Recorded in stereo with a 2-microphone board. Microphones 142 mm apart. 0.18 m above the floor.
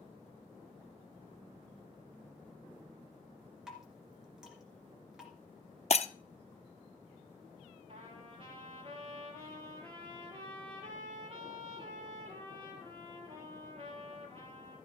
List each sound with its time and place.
3.7 s dripping: 5° right (ahead or behind), 2 m
5.9 s breaking glass: 50° left (ahead or behind), 0.6 m
7.9 s a trumpet: 40° right (ahead or behind), 3.5 m